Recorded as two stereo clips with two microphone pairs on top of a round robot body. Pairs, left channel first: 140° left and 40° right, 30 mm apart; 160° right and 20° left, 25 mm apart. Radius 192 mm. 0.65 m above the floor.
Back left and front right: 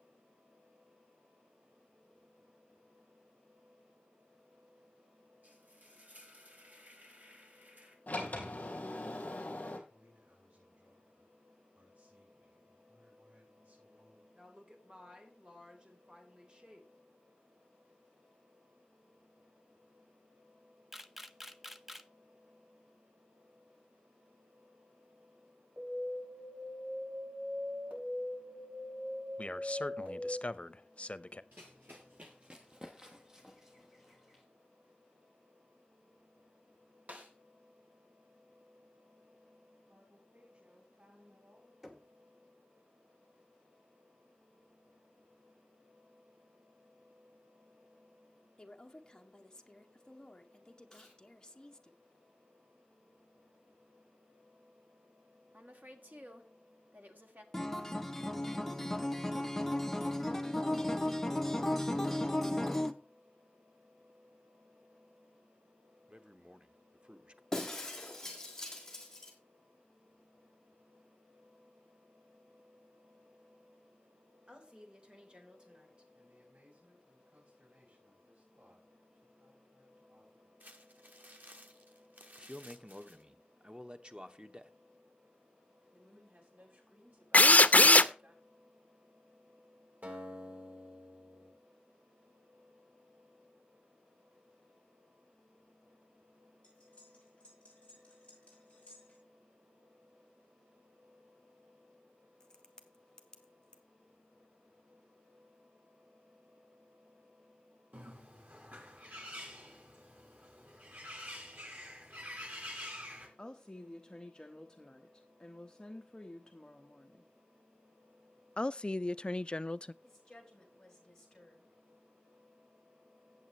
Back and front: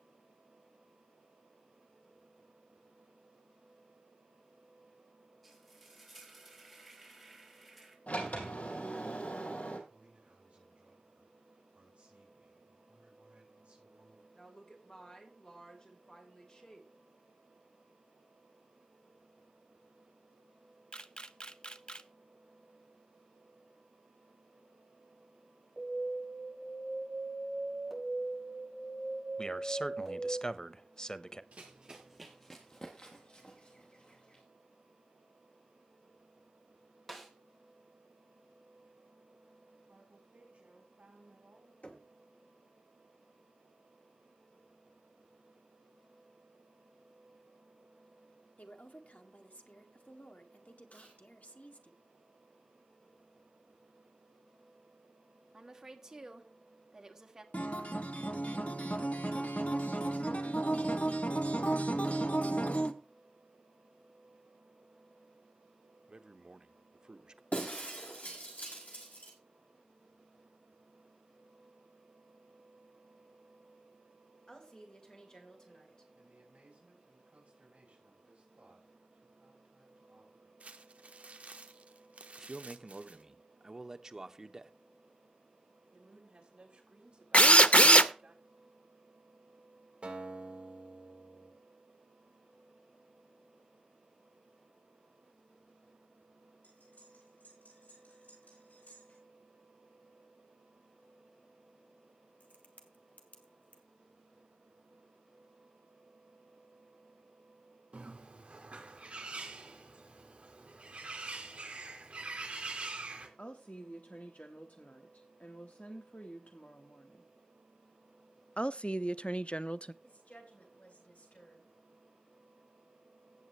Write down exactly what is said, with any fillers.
Now look at my large and finely shaped. "We are certainly discovered," said the captain. They were overcome by the Spirit of the Lord, and they did not dare seize you. I'm afraid, too, that it was a Every morning, the fruit was gone. I'll see the Attorney General tonight. In the amazement and consternation of this thought, if you'll make him over to me, I will let you off your debt. The moon has no screens about that. I'll see the Attorney General tonight, and will send for you tomorrow morning. I'll see the Attorney General tonight. His judgment was disturbed.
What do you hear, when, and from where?
5.4 s frying: 70° right, 4 m
8.1 s a sliding door: 170° left, 4 m
9.9 s a man speaking: 20° right, 6 m
14.3 s a woman speaking: 100° right, 3 m
20.9 s a camera shutter: 115° right, 1.0 m
25.8 s an alarm: 70° right, 5.5 m
29.4 s a man speaking: 140° left, 1.0 m
31.5 s running footsteps: 5° right, 0.7 m; by 34.4 s 120° right, 2.5 m
37.1 s a snare drum: 75° right, 3 m
39.9 s a woman speaking: 5° right, 4 m
41.8 s knocking: 125° right, 2 m
48.6 s a woman speaking: 155° right, 1.8 m
50.9 s chewing: 145° right, 9 m
55.5 s a woman speaking: 45° right, 2.5 m
57.5 s a guitar: 140° right, 1.3 m
66.1 s a man speaking: 15° right, 1.2 m
67.5 s breaking glass: 150° right, 1.7 m
74.5 s a woman speaking: 100° right, 3.5 m
76.2 s a man speaking: 15° right, 5 m
80.6 s crumpling: 15° right, 1.3 m
82.4 s a man speaking: 25° right, 1.3 m
85.9 s a woman speaking: 30° right, 5.5 m
87.3 s a drill: 165° left, 0.8 m
90.0 s a guitar: 25° right, 4 m
96.6 s cutlery clinking: 165° right, 9.5 m
102.4 s a crack: 150° right, 1.4 m
107.9 s a bird: 25° right, 3 m
113.4 s a woman speaking: 155° right, 1.2 m
118.6 s a woman speaking: straight behind, 0.5 m
120.0 s a woman speaking: 150° right, 9.5 m